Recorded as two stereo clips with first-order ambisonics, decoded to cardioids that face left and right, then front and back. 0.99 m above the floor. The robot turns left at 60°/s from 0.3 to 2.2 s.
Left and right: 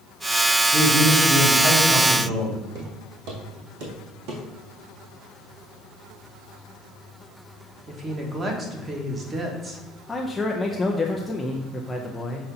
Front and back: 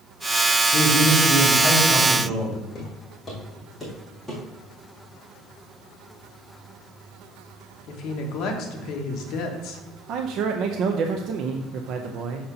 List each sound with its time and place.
0.7 s a man speaking: 25° right, 3.5 m; by 2.6 s 115° right, 3.5 m
2.8 s footsteps: 65° right, 2.5 m; by 4.4 s 100° right, 3 m
7.9 s a woman speaking: 25° right, 1.2 m
10.1 s a man speaking: 170° left, 0.6 m